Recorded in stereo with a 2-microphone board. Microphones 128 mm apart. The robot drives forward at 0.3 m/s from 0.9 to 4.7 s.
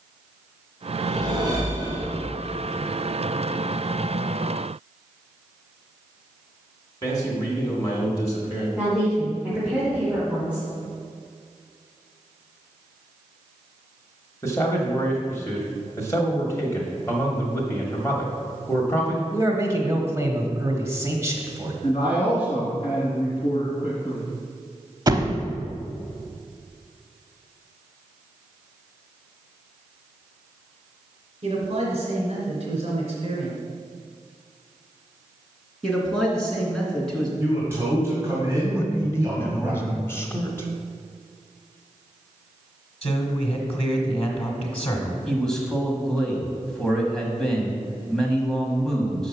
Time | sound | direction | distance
1.1 | a whoosh | 30° right (ahead or behind) | 2 m
7.0 | a man speaking | 30° left (ahead or behind) | 2.5 m
8.8 | a woman speaking | 10° right (ahead or behind) | 2 m
14.4 | a man speaking | 20° left (ahead or behind) | 0.9 m
19.3 | a man speaking | 20° right (ahead or behind) | 1.2 m
21.8 | a man speaking | 45° left (ahead or behind) | 2.5 m
25.1 | a door slam | 30° right (ahead or behind) | 0.7 m
31.4 | a man speaking | 45° right (ahead or behind) | 2 m
35.8 | a man speaking | 5° left (ahead or behind) | 2.5 m
37.4 | a man speaking | 20° right (ahead or behind) | 1.9 m
38.7 | a man speaking | 20° left (ahead or behind) | 0.9 m
43.0 | a man speaking | 45° left (ahead or behind) | 1.3 m
45.3 | a man speaking | 5° left (ahead or behind) | 1.3 m